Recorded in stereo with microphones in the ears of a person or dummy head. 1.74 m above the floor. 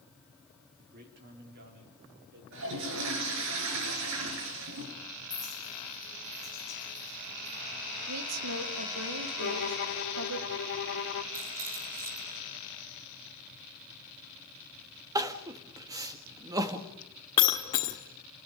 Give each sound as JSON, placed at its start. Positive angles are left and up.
{"t": 0.8, "sound": "a man speaking", "side_deg": -50, "distance_m": 5.0}
{"t": 2.5, "sound": "a toilet flushing", "side_deg": -70, "distance_m": 5.0}
{"t": 5.3, "sound": "a clink", "side_deg": 0, "distance_m": 7.5}
{"t": 8.1, "sound": "a woman speaking", "side_deg": -90, "distance_m": 2.5}
{"t": 9.4, "sound": "a violin", "side_deg": 60, "distance_m": 1.7}
{"t": 11.3, "sound": "a rattle", "side_deg": -45, "distance_m": 5.0}
{"t": 15.2, "sound": "crying", "side_deg": -15, "distance_m": 1.5}
{"t": 17.4, "sound": "breaking glass", "side_deg": 20, "distance_m": 1.4}